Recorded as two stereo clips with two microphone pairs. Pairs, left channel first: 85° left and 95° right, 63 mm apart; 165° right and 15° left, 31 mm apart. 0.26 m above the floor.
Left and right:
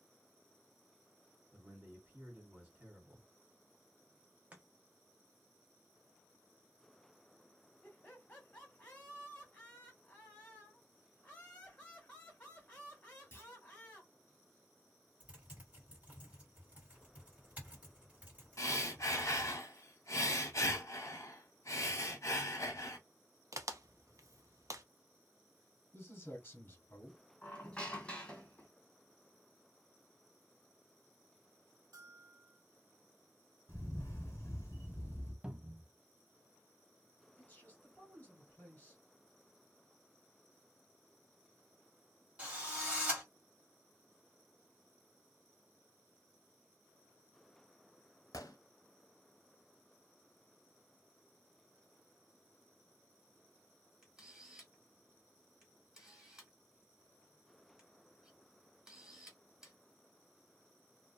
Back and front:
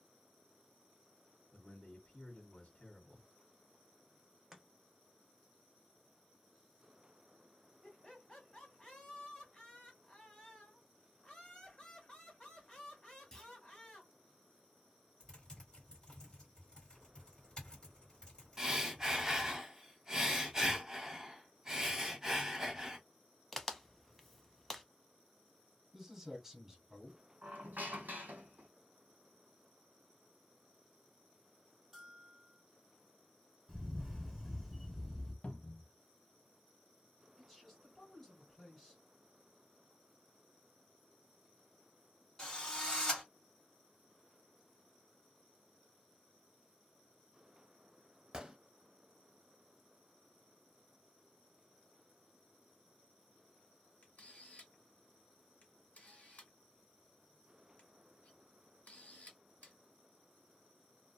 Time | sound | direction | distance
1.5 | a man speaking | 145° right | 1.4 m
4.5 | chopping | 60° right | 0.7 m
7.8 | laughter | 140° left | 1.5 m
13.3 | a clunk | 125° left | 0.7 m
15.2 | typing on a keyboard | 130° right | 1.5 m
18.6 | breathing | 85° left | 0.8 m
23.5 | a crack | 80° right | 0.5 m
25.9 | a man speaking | 90° left | 1.2 m
27.4 | a squeak | 10° left | 0.8 m
31.9 | a bell | 70° right | 1.4 m
33.7 | a camera shutter | 105° left | 1.2 m
35.4 | a cupboard door | 165° right | 0.6 m
37.4 | a man speaking | 110° left | 1.7 m
42.4 | a drill | 130° right | 1.5 m
48.3 | a gunshot | 80° left | 0.6 m
54.0 | a camera shutter | 175° right | 1.7 m